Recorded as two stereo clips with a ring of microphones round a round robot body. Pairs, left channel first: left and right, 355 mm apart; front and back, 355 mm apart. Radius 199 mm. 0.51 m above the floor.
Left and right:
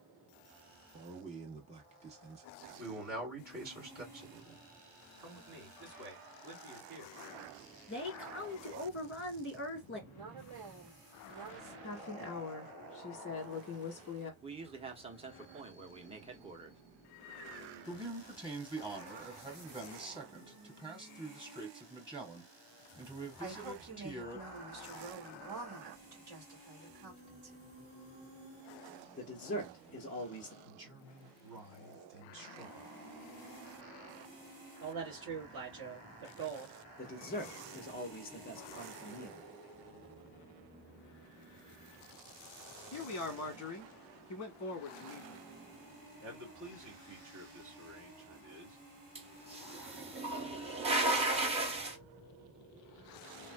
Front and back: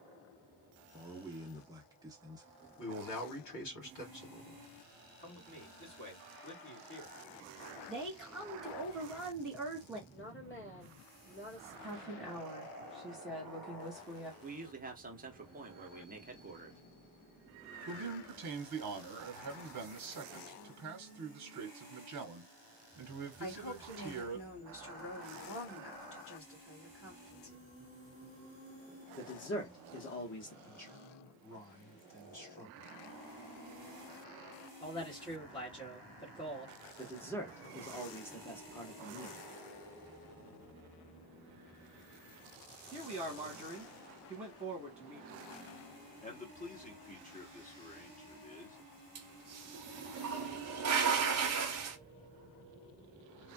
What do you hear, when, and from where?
0.9 s a man speaking: 120° right, 0.7 m
2.8 s a man speaking: 30° right, 2 m
5.2 s a man speaking: 65° right, 2.5 m
7.9 s a woman speaking: 90° left, 1.3 m
10.1 s a woman speaking: 55° right, 2.0 m
11.8 s a woman speaking: 90° left, 1.1 m
14.4 s a man speaking: 145° right, 0.9 m
17.9 s a man speaking: 165° right, 1.2 m
23.4 s a woman speaking: 50° right, 2 m
29.2 s a man speaking: 35° left, 0.8 m
30.6 s a man speaking: 65° right, 2.5 m
34.8 s a man speaking: 75° right, 2.5 m
37.0 s a man speaking: 75° left, 0.7 m
42.9 s a man speaking: 95° left, 1.0 m
46.2 s a man speaking: 55° right, 1.7 m
49.1 s a toilet flushing: 160° right, 0.9 m